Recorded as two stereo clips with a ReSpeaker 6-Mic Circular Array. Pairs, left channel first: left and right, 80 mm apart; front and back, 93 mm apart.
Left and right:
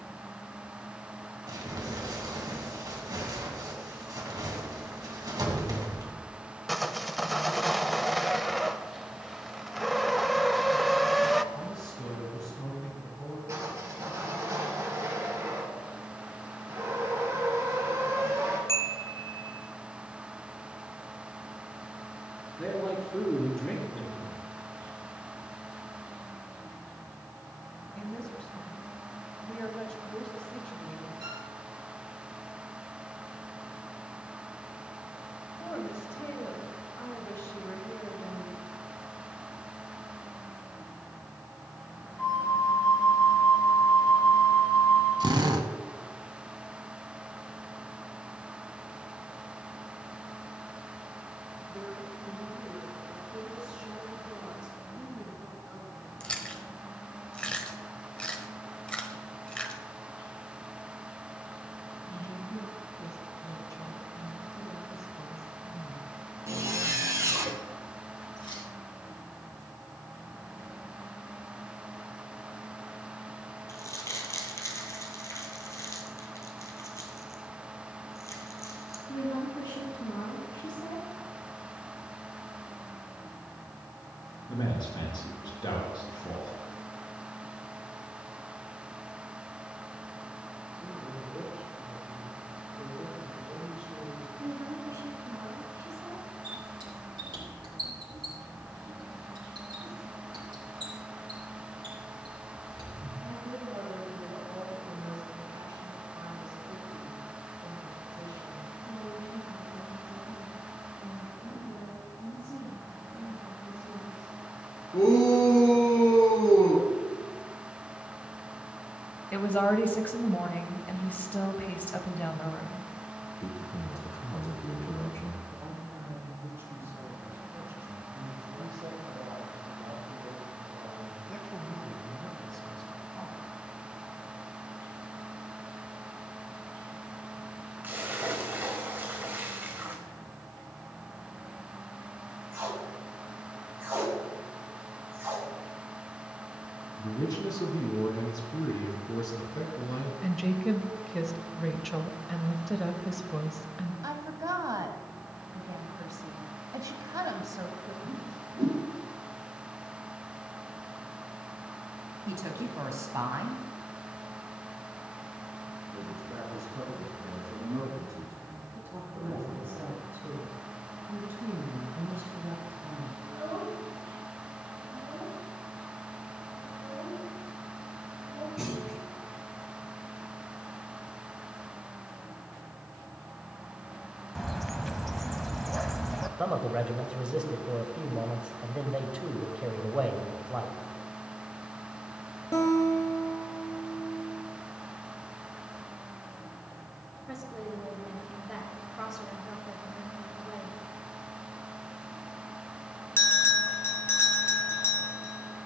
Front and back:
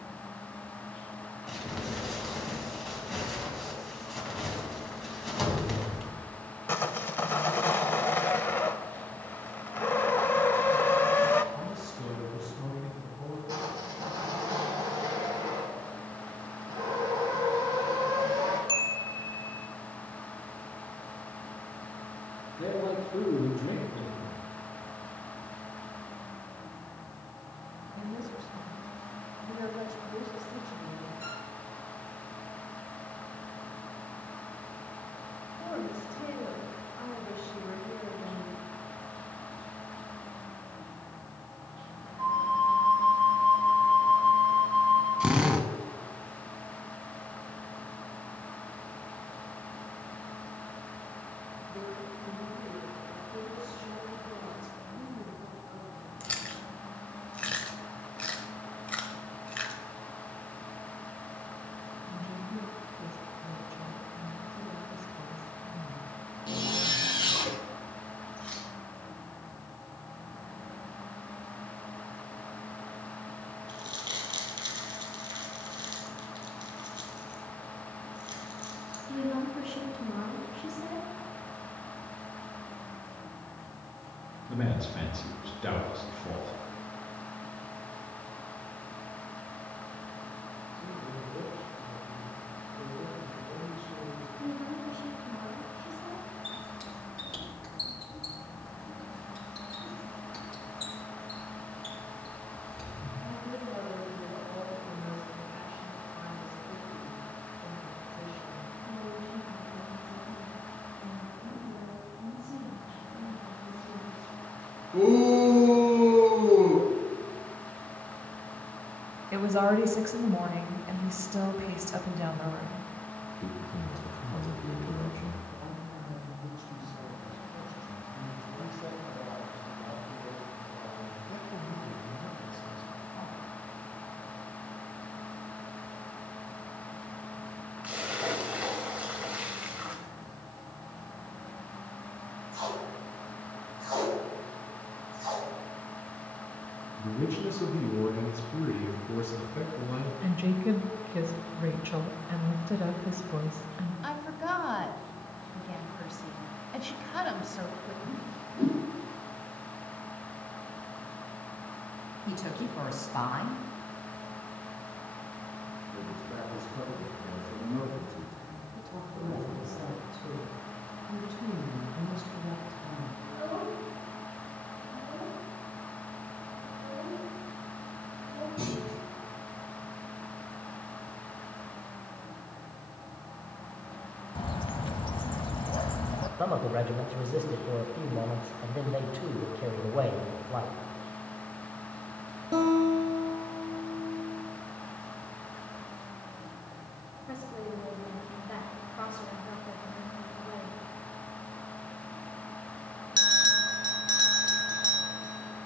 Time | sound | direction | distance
1.5 | crumpling | 90° right | 2.5 m
6.7 | sawing | straight ahead | 0.5 m
11.5 | a man speaking | 95° left | 2.5 m
13.5 | sawing | 140° right | 5 m
18.7 | a chime | 35° left | 0.7 m
22.6 | a man speaking | 15° left | 2.5 m
27.9 | a woman speaking | 165° left | 1.4 m
31.2 | a violin | 115° right | 5 m
35.6 | a woman speaking | 50° left | 1.9 m
42.2 | a flute | 150° left | 4.5 m
45.2 | a drill | 100° right | 1.1 m
51.7 | a woman speaking | 165° right | 3.5 m
56.2 | chewing | 45° left | 1.2 m
62.1 | a woman speaking | 130° left | 2.5 m
66.5 | a zipper | 35° right | 1.3 m
68.4 | keys jangling | 75° left | 3 m
73.7 | crumpling | 140° left | 1.6 m
79.1 | a woman speaking | 95° left | 4.5 m
84.5 | a man speaking | 80° left | 4 m
90.7 | a man speaking | 165° right | 5 m
94.4 | a woman speaking | 135° right | 3 m
96.4 | a squeak | 80° right | 4.5 m
103.2 | a woman speaking | 105° right | 5 m
108.9 | a woman speaking | 145° left | 4 m
114.9 | a shout | 110° left | 3.5 m
119.3 | a woman speaking | 145° left | 1.2 m
123.4 | a man speaking | 45° left | 2.5 m
125.5 | a man speaking | 150° right | 5 m
128.1 | a man speaking | 95° right | 5 m
131.3 | a man speaking | 5° left | 2 m
137.8 | a splash | 120° right | 1.5 m
142.5 | tape being pulled | 150° right | 5.5 m
147.0 | a man speaking | 60° left | 2.5 m
150.2 | a woman speaking | straight behind | 0.9 m
154.0 | a woman speaking | 95° right | 1.2 m
158.0 | a whoosh | 105° right | 4.5 m
162.3 | a woman speaking | 50° right | 1.6 m
165.9 | a man speaking | 130° right | 3.5 m
168.8 | a woman speaking | 150° right | 4 m
173.2 | a child speaking | 135° right | 4 m
178.6 | a clunk | 175° right | 5 m
184.3 | a bird | 5° left | 0.6 m
186.4 | a man speaking | 140° right | 1.2 m
192.5 | a guitar | 140° left | 1.6 m
197.3 | a woman speaking | 15° right | 1.5 m
203.2 | a bell | 145° left | 2.0 m